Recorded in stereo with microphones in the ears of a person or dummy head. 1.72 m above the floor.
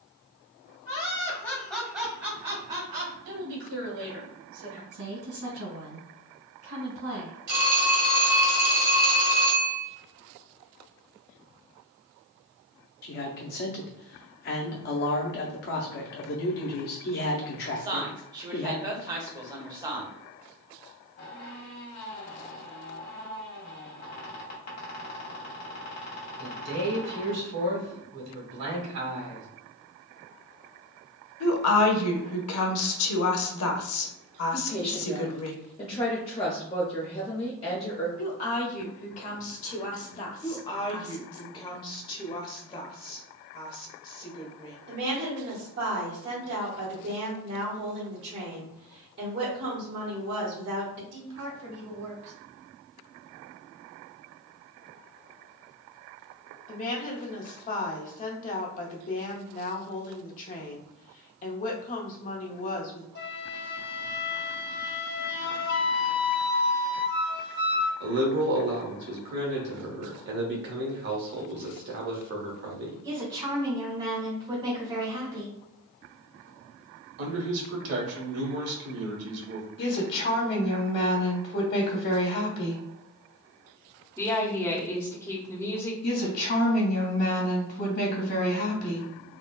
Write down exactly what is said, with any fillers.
It will be clearer later, said Hans. Say to such a one, come and play. He had consented, and, alarmed at the prospect of the new duties he had contracted, Besides, she would head both high schools on her son. The day peers forth with her blank eyes. Who are you who comes to us thus? Asked Sigurd Ring. And try to trust both your heavenly and your earthly. Who are you who comes to us thus? Who are you who comes to us thus? Asked Sigurd Ring. The man had been a spy sent out by the band now holding the train, and Whitcomb's money was, without to depart from evil works. The man had been a spy sent out by the band now holding the train, and Whitcomb's money was. A liberal allowance was granted to her, and a becoming household was established for her private. He is a charming young man and would make her very happy. Under his protection, numerous communities were. He is a charming young man and would make her very happy. The idea is to keep the music. He is a charming young man and would make her very happy.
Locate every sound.
0.8 s laughter: 35° left (ahead or behind), 0.9 m; by 3.1 s 45° right (ahead or behind), 1.0 m
3.2 s a woman speaking: 75° right (ahead or behind), 1.8 m
4.9 s a woman speaking: 70° right (ahead or behind), 1.9 m
7.5 s a phone ringing: 50° right (ahead or behind), 2.0 m
13.0 s a man speaking: 45° left (ahead or behind), 0.5 m
17.7 s a woman speaking: 20° right (ahead or behind), 1.1 m
21.2 s a squeak: 50° left (ahead or behind), 1.1 m
26.4 s a man speaking: 85° right, 1.7 m
31.4 s a woman speaking: 85° left, 0.8 m
34.5 s a woman speaking: 30° left (ahead or behind), 0.6 m
38.2 s a woman speaking: 35° left (ahead or behind), 1.0 m
40.4 s a woman speaking: 25° left (ahead or behind), 0.8 m
44.9 s a woman speaking: 50° right (ahead or behind), 1.4 m
51.1 s a woman speaking: 90° right, 1.7 m
56.7 s a woman speaking: 40° left (ahead or behind), 0.8 m
63.1 s a flute: 55° left (ahead or behind), 0.8 m
68.0 s a man speaking: 55° right (ahead or behind), 1.2 m
73.0 s a woman speaking: 30° right (ahead or behind), 0.9 m
77.2 s a man speaking: 60° right (ahead or behind), 1.1 m
79.8 s a woman speaking: 55° left (ahead or behind), 1.4 m
84.2 s a woman speaking: 15° left (ahead or behind), 1.0 m
86.0 s a woman speaking: 45° left (ahead or behind), 1.7 m